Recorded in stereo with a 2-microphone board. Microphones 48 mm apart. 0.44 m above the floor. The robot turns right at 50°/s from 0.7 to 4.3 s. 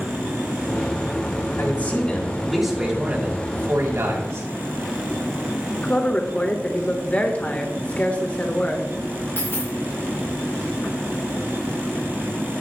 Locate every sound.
1.6 s a man speaking: 135° left, 3 m; by 4.5 s 90° right, 3 m
5.8 s a woman speaking: 30° left (ahead or behind), 1.1 m
9.4 s a dropped coin: 55° left (ahead or behind), 4.5 m